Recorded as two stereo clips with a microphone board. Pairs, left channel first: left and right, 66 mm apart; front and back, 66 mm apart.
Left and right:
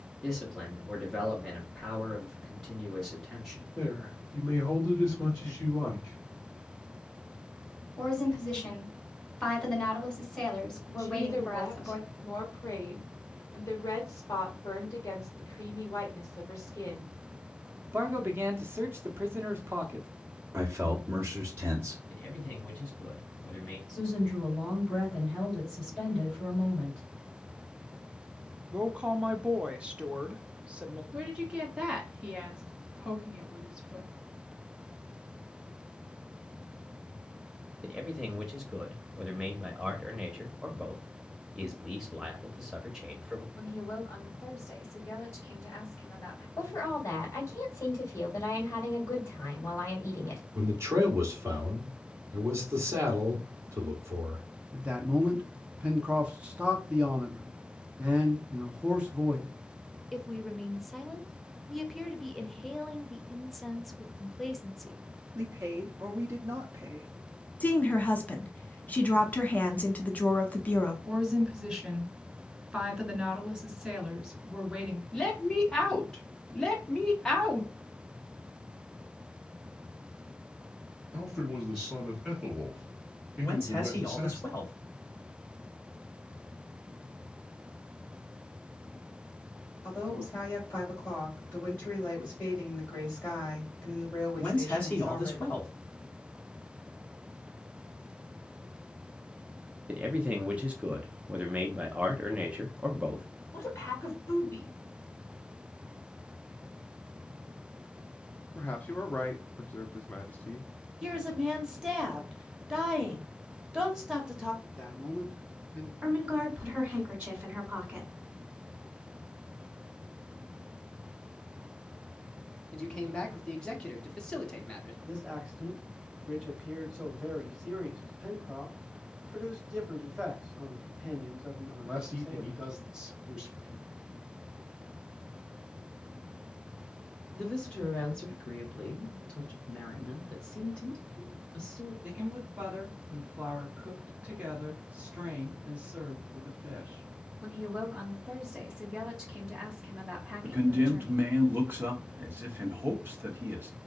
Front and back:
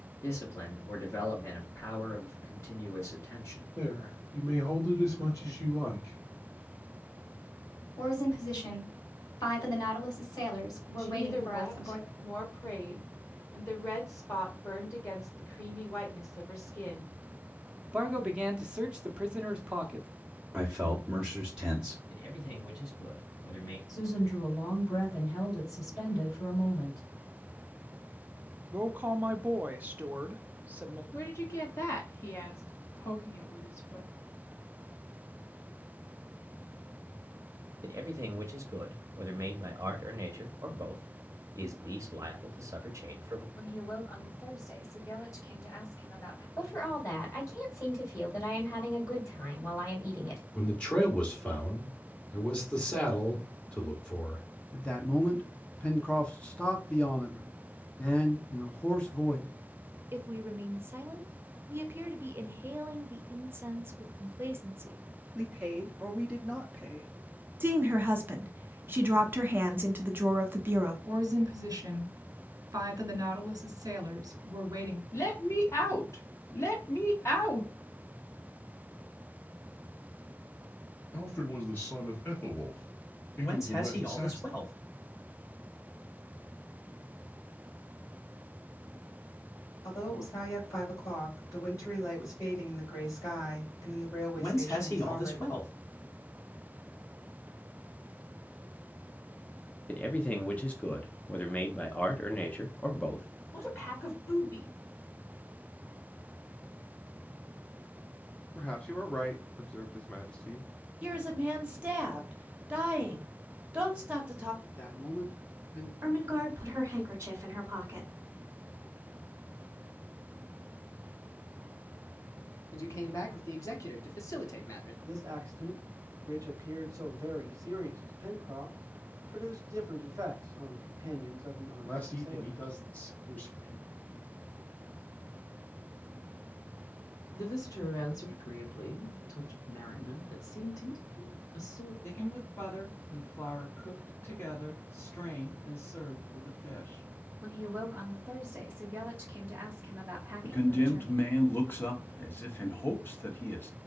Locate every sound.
0.2 s a man speaking: straight ahead, 1.4 m
3.8 s a man speaking: 30° left, 2 m
8.0 s a woman speaking: 10° left, 2 m
11.0 s a woman speaking: 40° left, 2.0 m
17.9 s a man speaking: 115° right, 0.9 m
20.5 s a man speaking: 100° right, 1.0 m
22.1 s a man speaking: 25° left, 3 m
23.9 s a woman speaking: 15° left, 2.5 m
28.7 s a woman speaking: 145° right, 0.7 m
31.1 s a woman speaking: 20° right, 1.3 m
37.8 s a man speaking: 170° right, 0.7 m
43.5 s a woman speaking: 35° left, 2 m
46.6 s a woman speaking: 40° left, 2.5 m
50.5 s a man speaking: 65° right, 1.5 m
54.7 s a man speaking: 45° right, 0.7 m
60.1 s a woman speaking: straight behind, 0.7 m
65.3 s a woman speaking: 100° right, 0.7 m
67.6 s a woman speaking: 145° left, 0.9 m
71.0 s a woman speaking: 160° right, 1.2 m
75.1 s a woman speaking: 10° left, 1.3 m
81.1 s a man speaking: 5° right, 1.3 m
83.4 s a man speaking: 35° left, 2.5 m
89.8 s a woman speaking: 20° left, 2.5 m
94.4 s a man speaking: 20° left, 1.9 m
99.9 s a man speaking: 45° right, 0.6 m
103.5 s a woman speaking: 40° left, 2.5 m
108.5 s a man speaking: 55° left, 0.6 m
111.0 s a woman speaking: 150° right, 1.2 m
114.6 s a man speaking: 30° left, 1.1 m
116.0 s a woman speaking: 155° right, 1.3 m
122.7 s a man speaking: 10° left, 1.1 m
125.0 s a man speaking: 150° right, 1.1 m
131.8 s a man speaking: 30° right, 1.3 m
137.3 s a woman speaking: 15° left, 1.8 m
142.0 s a woman speaking: 30° right, 1.4 m
147.4 s a woman speaking: 150° right, 1.0 m
150.4 s a man speaking: 45° right, 1.0 m